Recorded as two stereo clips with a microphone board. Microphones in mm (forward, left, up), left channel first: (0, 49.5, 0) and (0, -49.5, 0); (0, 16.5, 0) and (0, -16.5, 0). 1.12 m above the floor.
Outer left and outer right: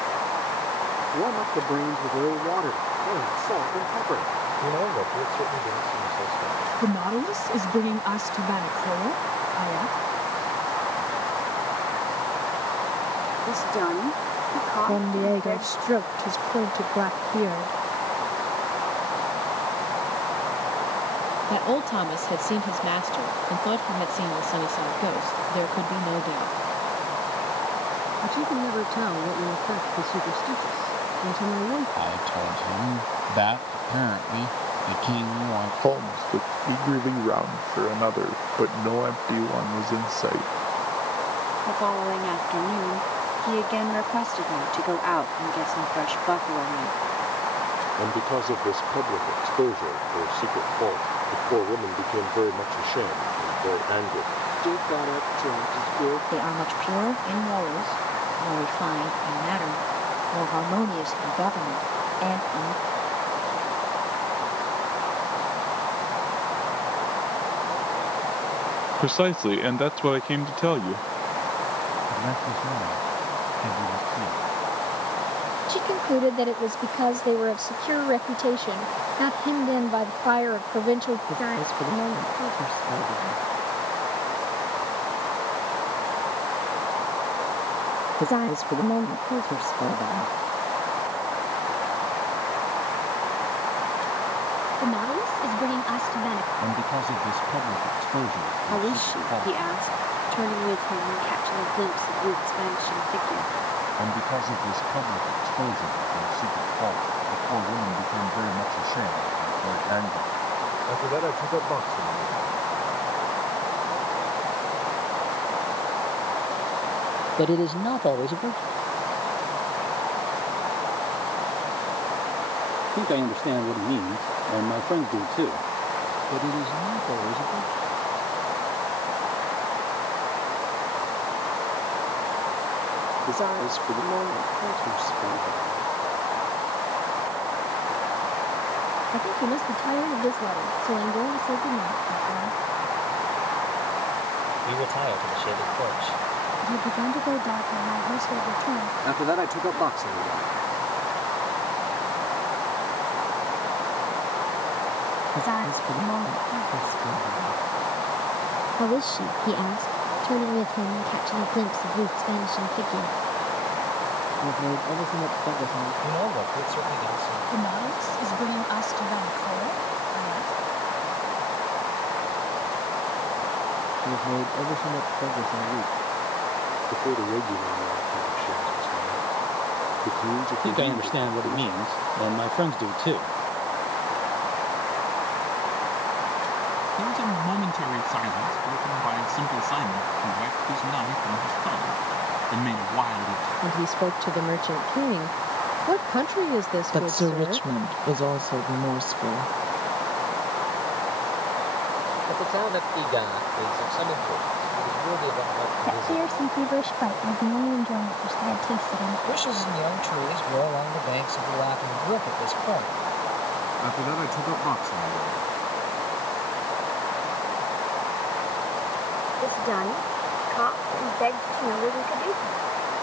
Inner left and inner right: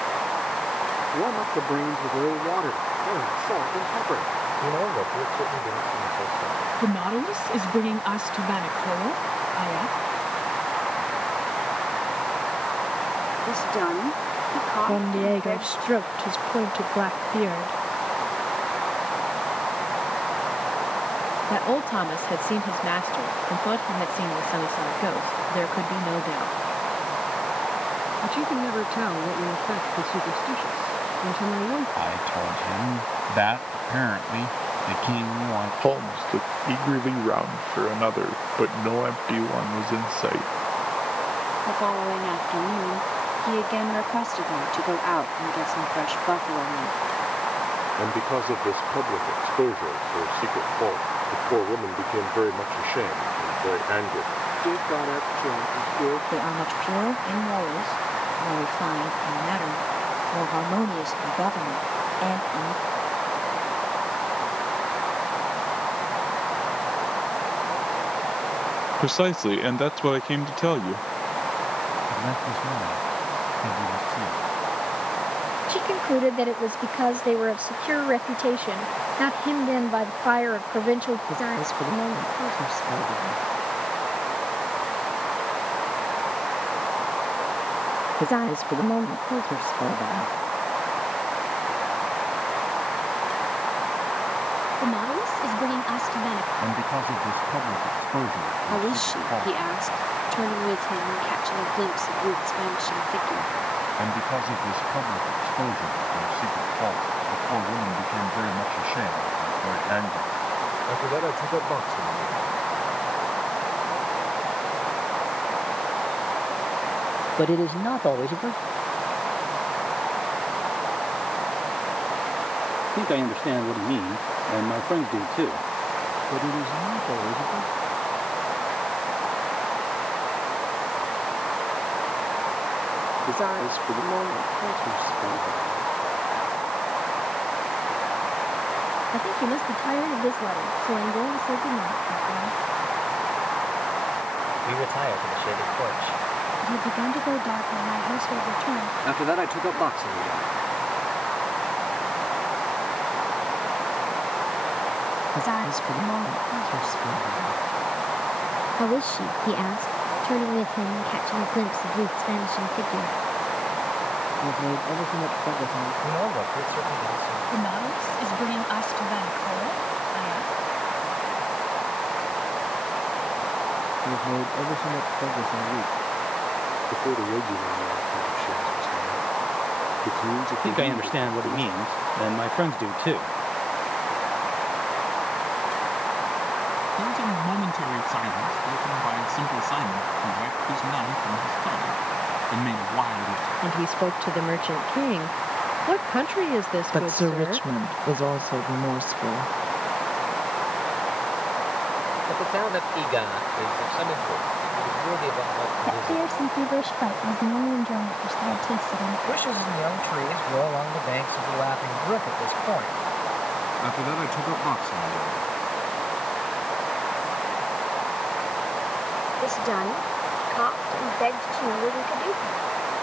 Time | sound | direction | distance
1.1 | a man speaking | 35° right (ahead or behind) | ?
4.6 | a man speaking | 70° right (ahead or behind) | ?
6.8 | a woman speaking | 35° right (ahead or behind) | ?
13.5 | a woman speaking | 30° left (ahead or behind) | ?
14.9 | a woman speaking | 35° right (ahead or behind) | ?
21.5 | a woman speaking | 75° left (ahead or behind) | ?
28.2 | a woman speaking | 40° right (ahead or behind) | ?
32.0 | a man speaking | 65° right (ahead or behind) | ?
35.8 | a man speaking | 40° right (ahead or behind) | ?
41.7 | a woman speaking | 5° left (ahead or behind) | ?
48.0 | a man speaking | 65° right (ahead or behind) | ?
54.6 | a woman speaking | 75° left (ahead or behind) | ?
56.3 | a woman speaking | 5° right (ahead or behind) | ?
69.0 | a man speaking | 15° right (ahead or behind) | ?
72.1 | a man speaking | 15° right (ahead or behind) | ?
75.7 | a woman speaking | 50° right (ahead or behind) | ?
81.3 | a woman speaking | 15° left (ahead or behind) | ?
88.2 | a woman speaking | 80° left | ?
94.8 | a woman speaking | 10° left (ahead or behind) | ?
96.6 | a man speaking | 80° right | ?
98.7 | a woman speaking | 20° left (ahead or behind) | ?
104.0 | a man speaking | 45° right (ahead or behind) | ?
110.9 | a man speaking | 10° left (ahead or behind) | ?
117.4 | a man speaking | 65° left (ahead or behind) | ?
123.0 | a man speaking | 55° right (ahead or behind) | ?
126.3 | a man speaking | 75° right (ahead or behind) | ?
133.3 | a woman speaking | 70° right (ahead or behind) | ?
139.1 | a woman speaking | 50° left (ahead or behind) | ?
144.7 | a man speaking | 80° right | ?
146.6 | a woman speaking | 35° right (ahead or behind) | ?
149.1 | a man speaking | 40° right (ahead or behind) | ?
155.3 | a woman speaking | 20° left (ahead or behind) | ?
158.8 | a woman speaking | 50° left (ahead or behind) | ?
164.4 | a man speaking | 35° left (ahead or behind) | ?
166.0 | a man speaking | 90° right | ?
167.5 | a woman speaking | 40° left (ahead or behind) | ?
174.1 | a man speaking | 5° left (ahead or behind) | ?
176.9 | a man speaking | 10° left (ahead or behind) | ?
180.6 | a man speaking | 55° right (ahead or behind) | ?
187.0 | a man speaking | centre (ahead or behind) | ?
193.6 | a woman speaking | 40° right (ahead or behind) | ?
196.9 | a woman speaking | 60° right (ahead or behind) | ?
202.3 | a man speaking | 45° right (ahead or behind) | ?
205.9 | a woman speaking | 5° left (ahead or behind) | ?
209.3 | a man speaking | 85° left | ?
213.8 | a man speaking | 30° left (ahead or behind) | ?
219.4 | a woman speaking | 20° left (ahead or behind) | ?